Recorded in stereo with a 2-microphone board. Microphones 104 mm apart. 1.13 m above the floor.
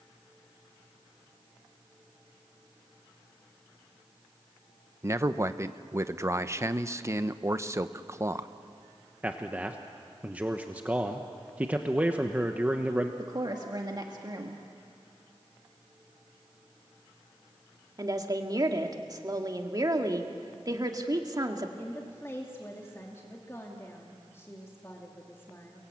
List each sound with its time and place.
5.0 s a man speaking: 25° right (ahead or behind), 0.9 m
9.2 s a man speaking: 15° right (ahead or behind), 1.1 m
13.2 s a woman speaking: 40° right (ahead or behind), 1.6 m
18.0 s a woman speaking: 40° right (ahead or behind), 1.9 m
21.8 s a woman speaking: 25° left (ahead or behind), 2 m